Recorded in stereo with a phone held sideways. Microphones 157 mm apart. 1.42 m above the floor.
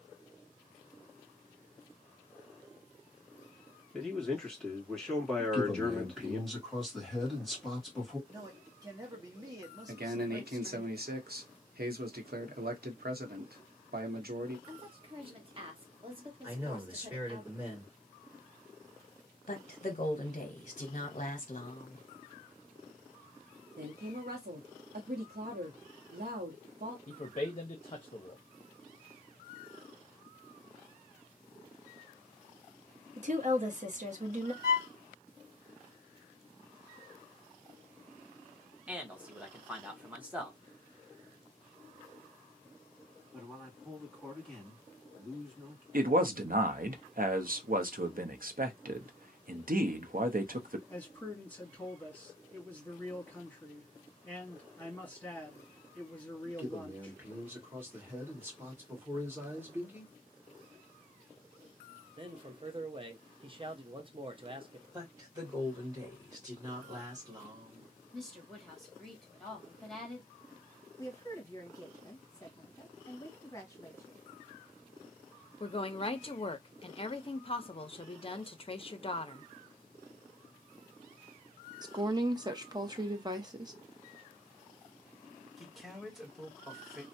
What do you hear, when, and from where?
3.9 s a man speaking: 5° left (ahead or behind), 1.6 m
5.4 s a man speaking: centre (ahead or behind), 1.9 m
8.3 s a man speaking: 25° right (ahead or behind), 1.1 m
9.9 s a man speaking: 80° right, 0.8 m
14.7 s a woman speaking: 35° right (ahead or behind), 1.1 m
16.4 s a man speaking: 15° right (ahead or behind), 2 m
19.5 s a woman speaking: 50° left (ahead or behind), 0.7 m
23.8 s a woman speaking: 80° right, 0.7 m
27.1 s a man speaking: 40° left (ahead or behind), 0.6 m
33.2 s a woman speaking: 50° right (ahead or behind), 0.8 m
34.6 s a violin: 25° right (ahead or behind), 2.5 m
38.9 s a man speaking: 10° right (ahead or behind), 0.9 m
43.3 s a man speaking: 5° left (ahead or behind), 2 m
45.9 s a man speaking: 65° right (ahead or behind), 0.6 m
50.9 s a man speaking: 10° left (ahead or behind), 1.8 m
56.5 s a man speaking: 15° right (ahead or behind), 1.7 m
62.2 s a man speaking: 35° right (ahead or behind), 0.6 m
64.9 s a woman speaking: 20° right (ahead or behind), 2.0 m
68.1 s a woman speaking: centre (ahead or behind), 1.6 m
71.0 s a woman speaking: 20° left (ahead or behind), 1.1 m
75.6 s a woman speaking: 35° left (ahead or behind), 0.5 m
81.8 s a woman speaking: 25° right (ahead or behind), 0.6 m
85.6 s a man speaking: centre (ahead or behind), 1.4 m